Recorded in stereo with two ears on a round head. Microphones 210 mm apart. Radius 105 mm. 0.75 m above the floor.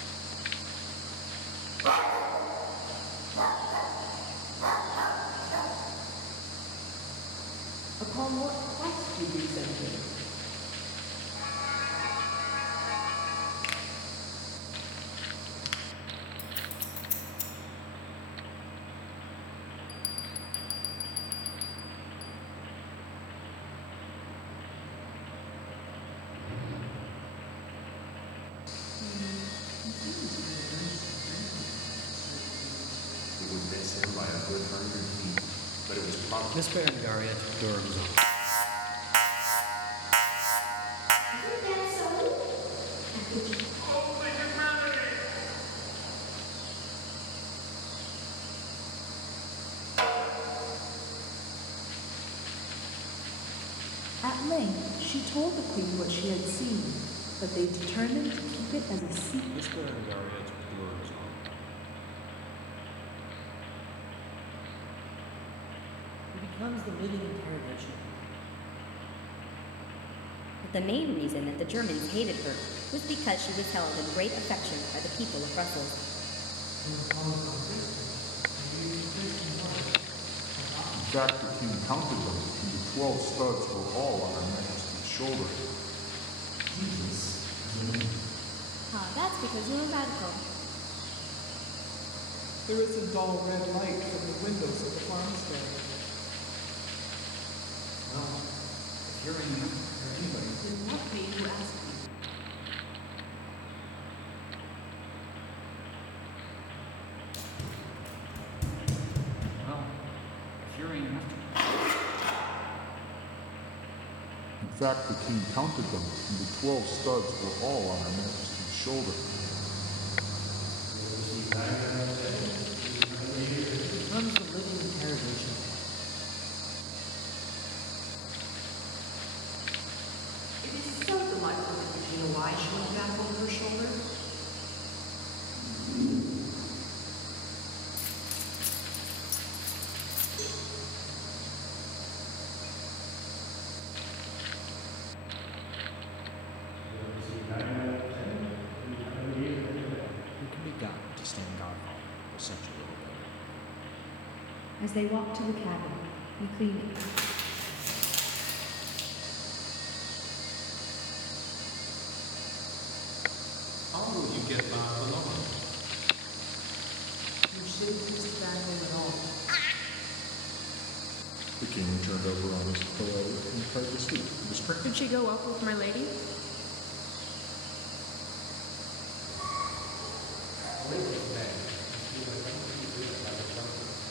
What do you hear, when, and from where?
1.8 s a dog barking: 65° right (ahead or behind), 0.9 m
8.0 s a woman speaking: 5° right (ahead or behind), 1.1 m
11.3 s a bell: 45° left (ahead or behind), 0.6 m
13.6 s a pop: 50° left (ahead or behind), 0.7 m
16.4 s scissors: 30° left (ahead or behind), 1.7 m
19.9 s a bell: 70° left (ahead or behind), 0.6 m
26.3 s a whoosh: 45° right (ahead or behind), 0.7 m
29.0 s a woman speaking: 40° left (ahead or behind), 1.4 m
33.4 s a man speaking: 15° left (ahead or behind), 1.4 m
36.5 s a man speaking: 35° right (ahead or behind), 0.7 m
38.2 s an alarm: 75° right (ahead or behind), 0.9 m
41.3 s a woman speaking: 70° right (ahead or behind), 2.5 m
43.6 s a shout: 75° right (ahead or behind), 3 m
50.0 s a snare drum: 50° right (ahead or behind), 1.7 m
54.2 s a woman speaking: 10° left (ahead or behind), 1.1 m
59.5 s a man speaking: 25° right (ahead or behind), 0.8 m
66.3 s a man speaking: 25° right (ahead or behind), 0.6 m
70.6 s a woman speaking: 30° left (ahead or behind), 0.6 m
76.8 s a man speaking: 55° right (ahead or behind), 2.5 m
80.9 s a man speaking: 10° left (ahead or behind), 1.1 m
86.7 s a man speaking: 25° right (ahead or behind), 5 m
88.9 s a woman speaking: 20° right (ahead or behind), 0.7 m
92.7 s a woman speaking: 30° left (ahead or behind), 0.9 m
98.1 s a man speaking: 20° left (ahead or behind), 1.8 m
100.6 s a woman speaking: 60° left (ahead or behind), 1.4 m
107.3 s tape being pulled: 25° left (ahead or behind), 2.0 m
109.6 s a man speaking: 5° right (ahead or behind), 1.3 m
111.5 s a zipper: 35° left (ahead or behind), 1.3 m
114.6 s a man speaking: 20° right (ahead or behind), 0.5 m
119.2 s a microwave: 60° right (ahead or behind), 2.0 m
120.8 s a man speaking: 25° right (ahead or behind), 4.5 m
123.8 s a man speaking: 20° left (ahead or behind), 0.9 m
130.6 s a woman speaking: 60° right (ahead or behind), 2.0 m
132.1 s a man speaking: 65° left (ahead or behind), 1.5 m
135.6 s a whoosh: 65° right (ahead or behind), 4.5 m
138.0 s keys jangling: 70° left (ahead or behind), 0.8 m
140.4 s a cowbell: 40° right (ahead or behind), 4 m
146.8 s a man speaking: 5° right (ahead or behind), 4.5 m
150.4 s a man speaking: 20° left (ahead or behind), 0.6 m
154.8 s a woman speaking: 30° left (ahead or behind), 0.8 m
156.9 s crumpling: 25° right (ahead or behind), 1.6 m
163.9 s a man speaking: 50° right (ahead or behind), 1.8 m
167.5 s a woman speaking: 65° left (ahead or behind), 1.1 m
169.5 s laughter: 40° left (ahead or behind), 0.7 m
171.6 s a man speaking: 25° left (ahead or behind), 0.7 m
174.8 s a woman speaking: 50° left (ahead or behind), 0.6 m
179.3 s a squeak: 75° right (ahead or behind), 3.5 m
180.8 s a man speaking: 5° right (ahead or behind), 3.5 m